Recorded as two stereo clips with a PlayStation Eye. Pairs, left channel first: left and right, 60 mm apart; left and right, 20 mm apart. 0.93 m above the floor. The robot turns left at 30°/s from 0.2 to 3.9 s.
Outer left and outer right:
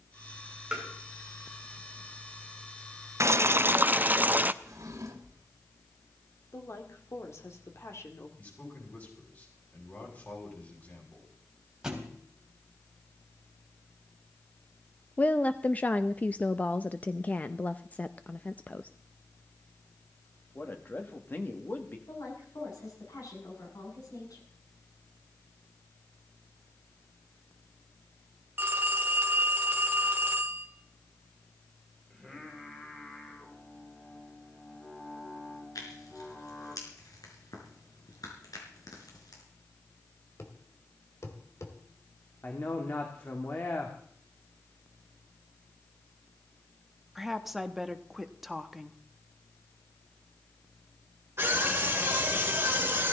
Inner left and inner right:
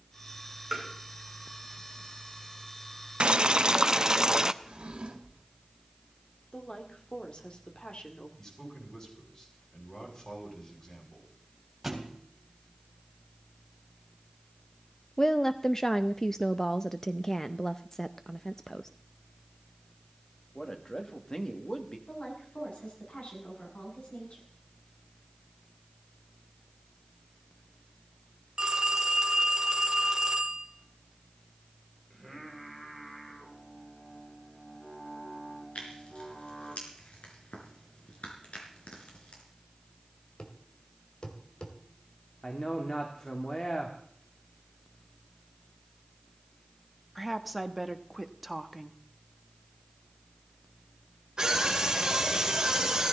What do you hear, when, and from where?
0.7 s tapping: 10° right (ahead or behind), 4 m
3.2 s boiling: 50° right (ahead or behind), 0.5 m; by 4.5 s 30° right (ahead or behind), 0.5 m
4.6 s a drawer: 60° right (ahead or behind), 2 m
6.5 s a woman speaking: 50° left (ahead or behind), 2.5 m
8.4 s a man speaking: 30° left (ahead or behind), 7 m
11.8 s a thud: 10° right (ahead or behind), 3 m
15.2 s a woman speaking: 25° left (ahead or behind), 0.5 m
20.6 s a man speaking: 35° left (ahead or behind), 2.0 m
22.1 s a woman speaking: 75° left (ahead or behind), 7 m
28.6 s a phone ringing: 35° right (ahead or behind), 2 m
32.1 s singing: 15° left (ahead or behind), 3 m
35.8 s tearing paper: 85° left, 4.5 m
40.4 s a thud: 50° left (ahead or behind), 2 m
42.4 s a man speaking: 35° left (ahead or behind), 1.8 m
47.1 s a woman speaking: 5° right (ahead or behind), 1.2 m
51.4 s a scream: 45° right (ahead or behind), 3 m